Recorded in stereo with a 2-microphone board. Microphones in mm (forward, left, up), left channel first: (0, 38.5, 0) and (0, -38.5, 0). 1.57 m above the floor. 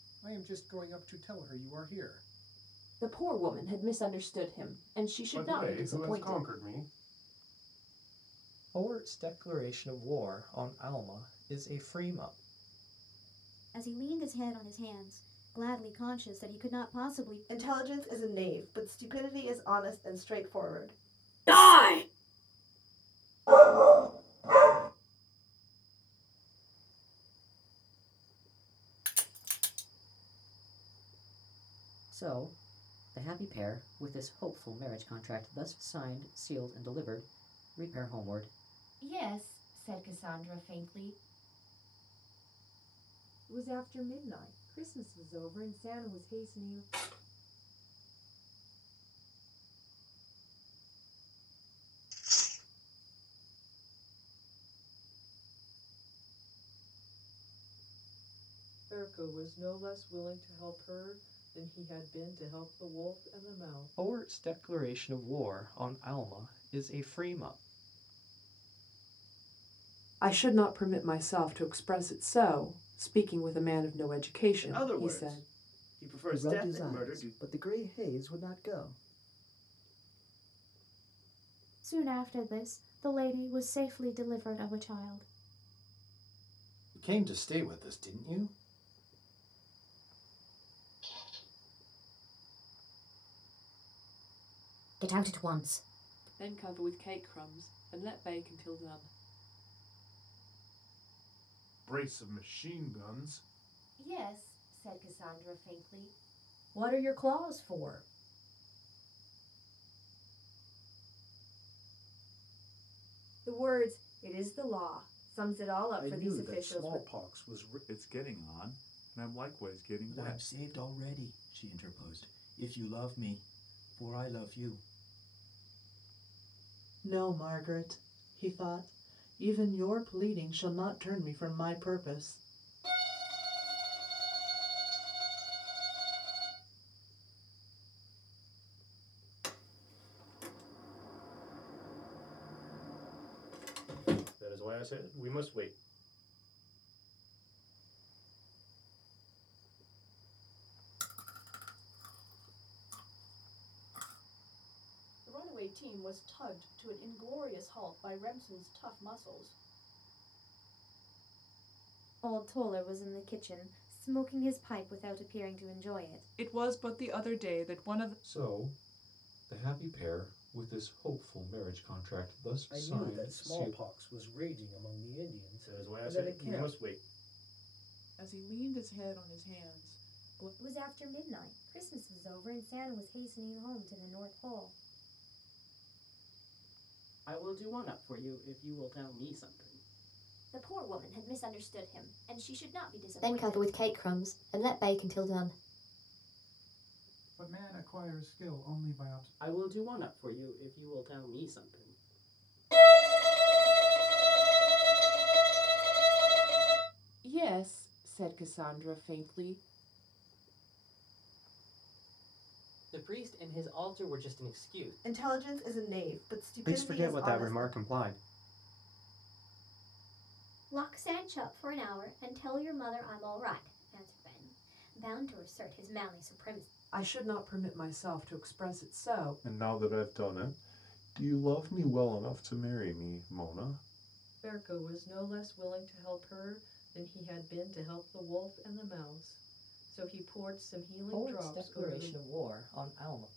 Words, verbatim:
I am just going up to tell her you are here. The poor woman had misunderstood him, and she should but not they, be disappointed. Who has conquered me? Olert's declaration of war on Alma is a frame-up. As he leaned his head on his hands, gladly conscious that he could not possibly... Intelligence is a knave, but stupidity is honest and straightforward. Die! So, the happy pair, with this hopeful marriage contract thus signed, sealed, and delivered, repair homeward. Yes, said Cassandra faintly. It was after midnight. Christmas was over and Santa was hastening... Erko was no less willing to help her than he had been to help the wolf and the mouse. Olert's declaration of war on Alma is a frame-up. I should not permit myself to express it so, speaking with a man of no education, In other he words, said. He prefers death and eyes, murder to... But the grey haze would not go. Soon after this, the lady was safely delivered of a child. You came to stay with us, didn't you? Get out at once. Then cover with cake crumbs and let bake until done. Brace of machine guns. Yes, said Cassandra faintly. What are your claws for? The words, "it is the law," sums it all up I for these officials. I knew that smallpox was... It's getting on, and I'm likewise getting wet. I'm saved already, she interposed, if you love me, for I love you. No, Margaret, he thought, even your pleading shall not turn me from my purpose. That is why I said we must wait. Team was tugged to an inglorious halt by Remsen's tough muscles. Old Toller was in the kitchen, smoking his pipe without appearing to enjoy it. It was but the other day that one of the... So, the happy pair, with this hopeful marriage contract thus I signed... I knew that smallpox was raging among the Indians. That is why I said we must wait. As he leaned his head on his hands... It was after midnight. Christmas was over and Santa was hastening home to the North Pole. I will do one up for you if you will tell me something. The poor woman had misunderstood him, and she should not be disappointed. Then cover with cake crumbs, and let bake until done. But man acquires skill only by observation. I will do one up for you if you will tell me something. Yes, said Cassandra faintly. The priest and his altar were just an excuse. Intelligence is a knave, but stupidity is honest. Please forget what that remark implied. Lock Sanch up for an hour and tell your mother I'm all right, answered Ben, bound to assert his manly supremacy. I should not permit myself to express it so. And now that I've done it, do you love me well enough to marry me, Mona? Erko was no less willing to help her than he had been to help the wolf and the mouse. So he poured some healing Olert's drops declaration over the... of war on Alma.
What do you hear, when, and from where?
0.2 s a man speaking: 60° right (ahead or behind), 0.7 m
3.0 s a woman speaking: 70° right (ahead or behind), 0.9 m
5.3 s a man speaking: 60° right (ahead or behind), 1.4 m
8.7 s a man speaking: 55° right (ahead or behind), 0.6 m
13.7 s a woman speaking: 30° left (ahead or behind), 0.7 m
17.5 s a woman speaking: 80° right, 1.2 m
21.5 s a shout: 25° left (ahead or behind), 0.5 m
23.5 s a shout: 65° right (ahead or behind), 0.8 m
29.1 s a crack: 30° right (ahead or behind), 1.3 m
32.1 s a man speaking: 45° right (ahead or behind), 0.6 m
39.0 s a woman speaking: 15° right (ahead or behind), 1.2 m
43.5 s a woman speaking: 40° right (ahead or behind), 1.0 m
46.9 s tearing paper: 5° left (ahead or behind), 1.3 m
52.1 s chewing: 40° right (ahead or behind), 1.4 m
58.9 s a woman speaking: 55° right (ahead or behind), 1.5 m
64.0 s a man speaking: 15° right (ahead or behind), 0.5 m
70.2 s a woman speaking: 35° left (ahead or behind), 0.6 m
74.6 s a man speaking: 10° left (ahead or behind), 0.8 m
76.3 s a man speaking: 45° left (ahead or behind), 0.6 m
81.8 s a woman speaking: 45° right (ahead or behind), 0.8 m
87.0 s a man speaking: 65° right (ahead or behind), 0.8 m
91.0 s a squeak: 15° right (ahead or behind), 1.0 m
95.0 s a woman speaking: 65° right (ahead or behind), 0.6 m
96.4 s a woman speaking: 20° left (ahead or behind), 0.7 m
101.9 s a man speaking: 20° right (ahead or behind), 1.3 m
104.0 s a woman speaking: 35° right (ahead or behind), 1.7 m
106.8 s a woman speaking: 40° right (ahead or behind), 1.7 m
113.5 s a woman speaking: 25° right (ahead or behind), 1.2 m
116.0 s a man speaking: 40° right (ahead or behind), 0.8 m
117.9 s a man speaking: 35° left (ahead or behind), 0.6 m
120.1 s a man speaking: 60° left (ahead or behind), 0.7 m
127.0 s a woman speaking: 70° right (ahead or behind), 1.0 m
132.8 s a violin: 75° right (ahead or behind), 1.1 m
139.4 s a sliding door: 10° right (ahead or behind), 1.1 m
144.4 s a man speaking: 80° right, 1.2 m
151.0 s chewing: 75° right (ahead or behind), 0.9 m
155.3 s a woman speaking: 75° right (ahead or behind), 1.2 m
162.2 s a woman speaking: 30° left (ahead or behind), 0.7 m
166.4 s a woman speaking: 5° right (ahead or behind), 0.6 m
168.2 s a man speaking: 65° right (ahead or behind), 1.3 m
172.7 s a man speaking: 40° right (ahead or behind), 1.2 m
175.7 s a man speaking: 55° right (ahead or behind), 1.2 m
178.2 s a woman speaking: 40° left (ahead or behind), 0.8 m
180.6 s a woman speaking: 55° right (ahead or behind), 0.8 m
187.3 s a woman speaking: 35° left (ahead or behind), 0.9 m
190.5 s a woman speaking: 5° left (ahead or behind), 1.0 m
193.2 s a woman speaking: 50° left (ahead or behind), 0.6 m
197.4 s a man speaking: 50° right (ahead or behind), 1.5 m
199.4 s a woman speaking: 65° right (ahead or behind), 0.9 m
202.7 s a violin: 40° left (ahead or behind), 0.7 m
207.2 s a woman speaking: 65° right (ahead or behind), 0.7 m
212.9 s a man speaking: 70° right (ahead or behind), 1.1 m
215.0 s a woman speaking: 70° right (ahead or behind), 1.3 m
216.7 s a man speaking: 55° right (ahead or behind), 0.6 m
220.7 s a woman speaking: 50° right (ahead or behind), 1.5 m
226.9 s a woman speaking: 45° right (ahead or behind), 1.6 m
229.4 s a man speaking: 50° left (ahead or behind), 0.8 m
234.4 s a woman speaking: 15° left (ahead or behind), 1.2 m
241.1 s a man speaking: 65° right (ahead or behind), 0.8 m